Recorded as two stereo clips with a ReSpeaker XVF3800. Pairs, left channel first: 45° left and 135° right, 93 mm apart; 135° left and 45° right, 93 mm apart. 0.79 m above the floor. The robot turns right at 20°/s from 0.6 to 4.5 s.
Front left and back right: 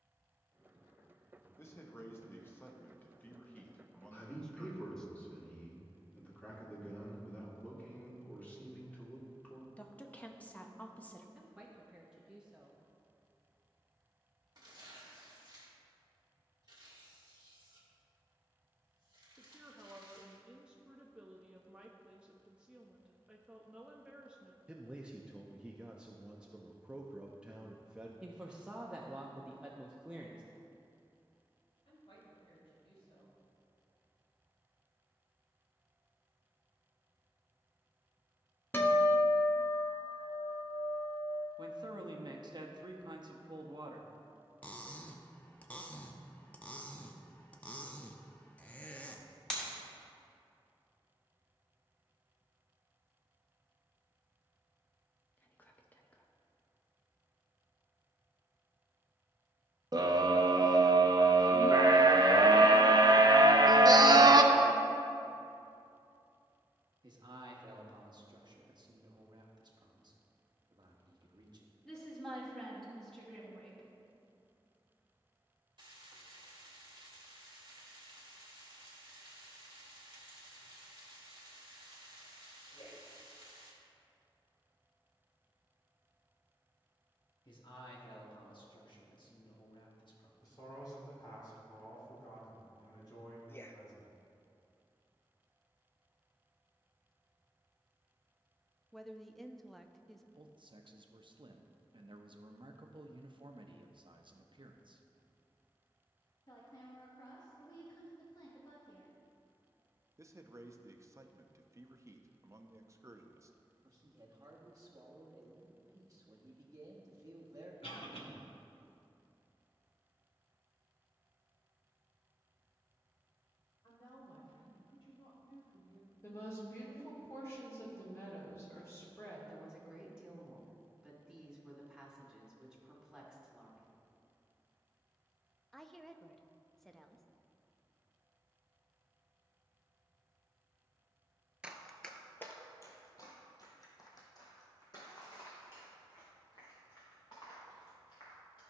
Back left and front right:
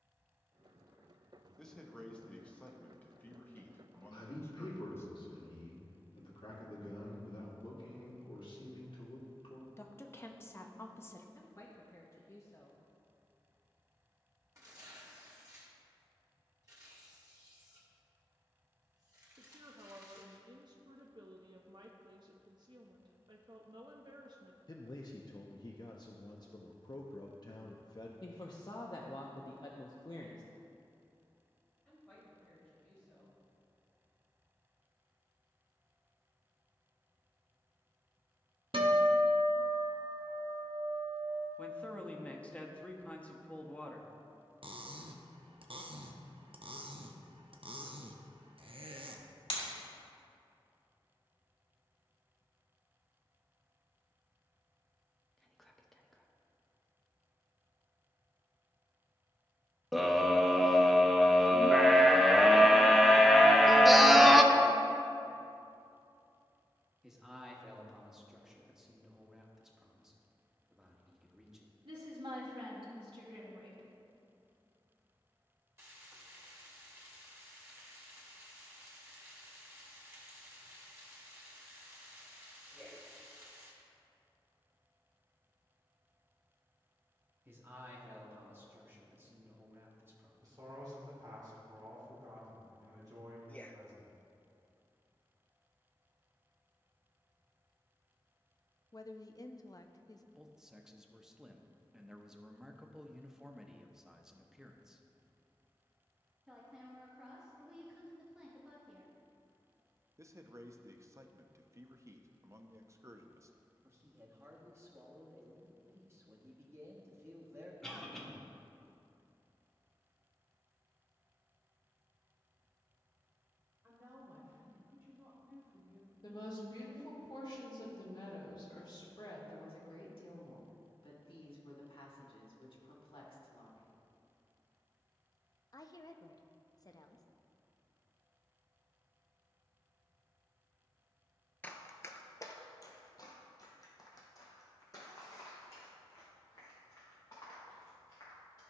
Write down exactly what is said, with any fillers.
This had raised the excitement to fever heat among the Hadid conspirators. prefer, said he, at the crack of the gun, without looking or seeming to look toward. Doctor Kemp sat opposite. I'm quite prepared to do so. Secure, however, in the inscrutability of my place of concealment, I felt no embarrassment. Tim Lacey told me he got some once from a pro grub town in Fed. He foresaw that walk with the utmost clearness. I'm quite prepared to do so. When thoroughly mixed, add three pints of cold water. Danny Crockett, Danny Crockett. His eye fell upon a structure that seemed to hold out this promise, provided he could reach it. This is my friend, Mister Grimwig. His eye fell upon a structure that seemed to hold out this promise. The sorrows of the past were all forgotten in the joy of the present. Whether the intellect is... Both sexes were slim, and there was a remarkable uniformity of size and appearance. Shall I clamber across, or will you come to the plank above here? This had raised the excitement to fever heat among the excursionists. He had hardly swallowed a little piece when he began to feel very... And now, my friend, would you not view from here... The most beautiful portions of the meadows are spread... There was a great deal more, but these were the passages which perplexed Lottie. I hear Edward, said Alice.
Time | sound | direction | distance
1.6 | a man speaking | 60° left | 0.9 m
4.1 | a man speaking | 110° left | 1.9 m
9.8 | a woman speaking | 105° left | 0.7 m
11.3 | a woman speaking | 155° left | 0.7 m
14.6 | tearing paper | 95° right | 2 m
19.4 | a woman speaking | 60° right | 0.6 m
24.7 | a man speaking | 150° left | 0.6 m
28.2 | a man speaking | 150° left | 0.6 m
31.9 | a woman speaking | 60° left | 3 m
38.7 | a guitar | 20° right | 0.9 m
41.6 | a man speaking | 155° right | 0.9 m
44.6 | cutlery clinking | 30° right | 0.6 m
49.5 | breaking glass | 125° left | 1.6 m
55.4 | whispering | 60° left | 0.7 m
59.9 | a scream | 135° right | 0.7 m
67.0 | a man speaking | 130° right | 1.2 m
71.8 | a woman speaking | 40° right | 2.5 m
75.8 | frying | 105° right | 1.8 m
82.7 | a man speaking | 60° left | 2.5 m
87.5 | a man speaking | 20° left | 1.5 m
90.4 | a man speaking | straight ahead | 2 m
93.5 | a man speaking | 80° left | 0.6 m
98.9 | a woman speaking | 135° left | 0.5 m
100.3 | a man speaking | 130° right | 0.7 m
106.5 | a woman speaking | 35° left | 1.0 m
110.2 | a man speaking | 90° right | 0.6 m
113.8 | a man speaking | 100° right | 1.5 m
117.8 | a cough | 55° left | 1.7 m
123.8 | a woman speaking | 20° left | 3 m
126.2 | a woman speaking | 100° left | 2.5 m
129.5 | a woman speaking | 140° left | 2 m
135.7 | a woman speaking | 130° left | 0.5 m
141.6 | running footsteps | 170° left | 0.7 m